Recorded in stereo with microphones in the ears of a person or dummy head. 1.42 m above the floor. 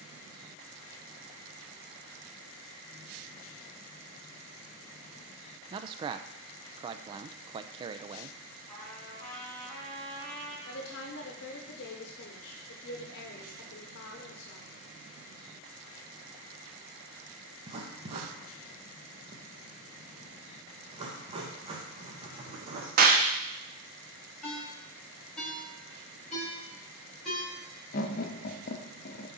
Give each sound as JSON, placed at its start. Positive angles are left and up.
{"t": 5.7, "sound": "a man speaking", "side_deg": -25, "distance_m": 0.5}
{"t": 8.7, "sound": "a trumpet", "side_deg": 10, "distance_m": 3.5}
{"t": 10.7, "sound": "a woman speaking", "side_deg": 60, "distance_m": 1.0}
{"t": 17.7, "sound": "writing", "side_deg": -30, "distance_m": 1.2}
{"t": 23.0, "sound": "a clap", "side_deg": -45, "distance_m": 0.7}
{"t": 24.4, "sound": "a ringtone", "side_deg": 5, "distance_m": 2.5}
{"t": 27.9, "sound": "laughter", "side_deg": 45, "distance_m": 0.9}